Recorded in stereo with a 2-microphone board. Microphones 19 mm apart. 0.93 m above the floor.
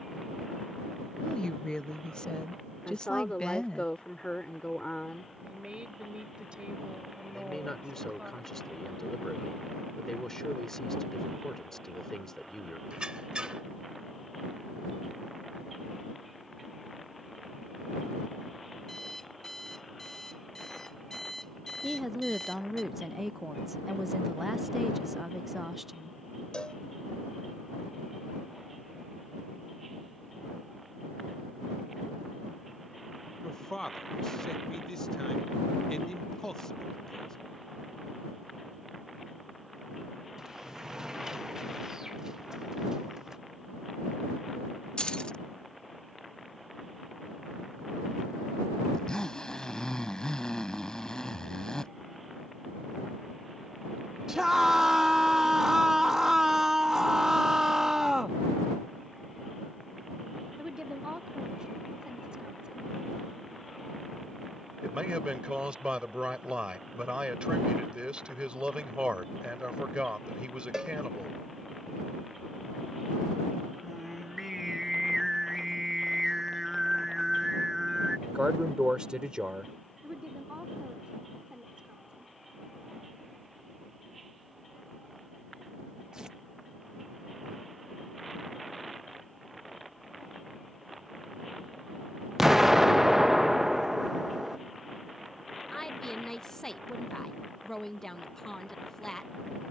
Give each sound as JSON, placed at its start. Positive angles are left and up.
{"t": 1.2, "sound": "a woman speaking", "side_deg": 55}
{"t": 2.9, "sound": "a woman speaking", "side_deg": 70}
{"t": 5.4, "sound": "a woman speaking", "side_deg": -60}
{"t": 7.3, "sound": "a man speaking", "side_deg": 25}
{"t": 12.9, "sound": "a squeak", "side_deg": -65}
{"t": 18.9, "sound": "an alarm clock", "side_deg": 15}
{"t": 21.8, "sound": "a woman speaking", "side_deg": -10}
{"t": 26.5, "sound": "a cowbell", "side_deg": 50}
{"t": 33.4, "sound": "a man speaking", "side_deg": 35}
{"t": 40.4, "sound": "a sliding door", "side_deg": -35}
{"t": 45.0, "sound": "keys jangling", "side_deg": 60}
{"t": 48.9, "sound": "a zipper", "side_deg": 40}
{"t": 54.3, "sound": "a scream", "side_deg": -30}
{"t": 60.6, "sound": "a woman speaking", "side_deg": -50}
{"t": 64.8, "sound": "a man speaking", "side_deg": -70}
{"t": 70.7, "sound": "a cowbell", "side_deg": -40}
{"t": 73.8, "sound": "singing", "side_deg": -10}
{"t": 78.3, "sound": "a man speaking", "side_deg": -55}
{"t": 80.0, "sound": "a woman speaking", "side_deg": -60}
{"t": 86.1, "sound": "tearing paper", "side_deg": -40}
{"t": 92.4, "sound": "an explosion", "side_deg": -15}
{"t": 95.7, "sound": "a woman speaking", "side_deg": 30}